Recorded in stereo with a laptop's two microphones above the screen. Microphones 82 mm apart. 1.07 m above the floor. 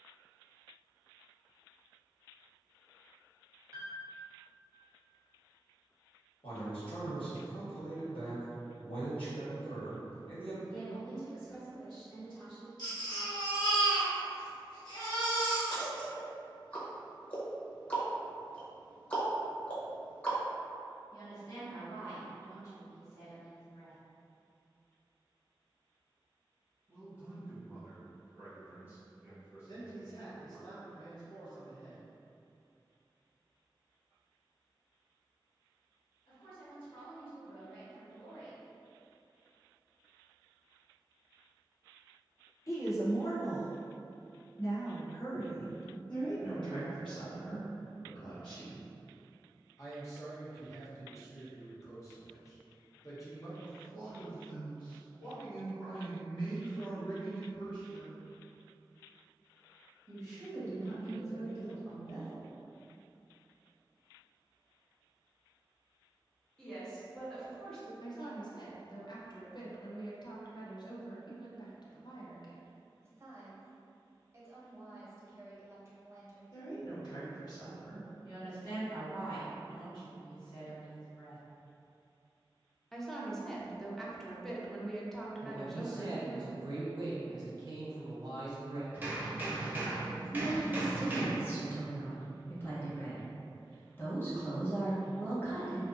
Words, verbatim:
Modern astronomers have calculated that when it should occur, and the Again, only to express a wish and attach the You understand now why, don't you? He said under his breath. Well done, good mother, cried the prince, again pressing Then his to his hand hat, he upon slapped her. Prince Force on the head. Of course, I went sprawling into the road right in front of Lori. He is immortal. Now, hurry. There ain't no time for supper, replied she. I am sorry to have to disturb your repose so much, but you must. A flood of things, squawking and crying, made for our rigging in Perchta. You surely do not mean it's going to look unbearable. Yes, but of course the Khaisar is dead, though after a bit, when we have talked matters over, he went back to the fire again. Besides, it's unwise to carry electric lanterns. There ain't no time for supper. You understand now why, don't you? He said under his breath. I saw his head, though after a bit, when we had talked matters over. What he said was a great weight, as it came from a wise brain. Quite mysterious, Shatoro, replied Tigray. Those clothes are well cut and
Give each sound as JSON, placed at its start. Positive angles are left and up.
{"t": 3.7, "sound": "a piano", "side_deg": -40, "distance_m": 0.6}
{"t": 6.4, "sound": "a man speaking", "side_deg": 80, "distance_m": 1.1}
{"t": 10.7, "sound": "a woman speaking", "side_deg": 40, "distance_m": 1.5}
{"t": 12.8, "sound": "a baby crying", "side_deg": 55, "distance_m": 1.1}
{"t": 16.2, "sound": "ticking", "side_deg": 15, "distance_m": 0.8}
{"t": 21.1, "sound": "a woman speaking", "side_deg": 40, "distance_m": 1.1}
{"t": 26.9, "sound": "a man speaking", "side_deg": -20, "distance_m": 1.5}
{"t": 29.7, "sound": "a man speaking", "side_deg": 50, "distance_m": 1.0}
{"t": 36.3, "sound": "a woman speaking", "side_deg": 75, "distance_m": 1.1}
{"t": 42.7, "sound": "a woman speaking", "side_deg": 35, "distance_m": 0.5}
{"t": 46.1, "sound": "a woman speaking", "side_deg": 65, "distance_m": 1.5}
{"t": 49.8, "sound": "a man speaking", "side_deg": 35, "distance_m": 0.9}
{"t": 53.6, "sound": "a man speaking", "side_deg": 55, "distance_m": 1.4}
{"t": 60.1, "sound": "a woman speaking", "side_deg": -40, "distance_m": 0.9}
{"t": 66.6, "sound": "a woman speaking", "side_deg": 5, "distance_m": 0.8}
{"t": 68.0, "sound": "a woman speaking", "side_deg": 55, "distance_m": 0.5}
{"t": 73.0, "sound": "a woman speaking", "side_deg": -35, "distance_m": 0.8}
{"t": 76.5, "sound": "a woman speaking", "side_deg": 45, "distance_m": 1.1}
{"t": 78.2, "sound": "a woman speaking", "side_deg": 50, "distance_m": 1.7}
{"t": 82.9, "sound": "a woman speaking", "side_deg": 5, "distance_m": 0.6}
{"t": 85.4, "sound": "a man speaking", "side_deg": -50, "distance_m": 0.7}
{"t": 88.9, "sound": "hammering", "side_deg": -20, "distance_m": 0.7}
{"t": 90.3, "sound": "a woman speaking", "side_deg": 25, "distance_m": 1.1}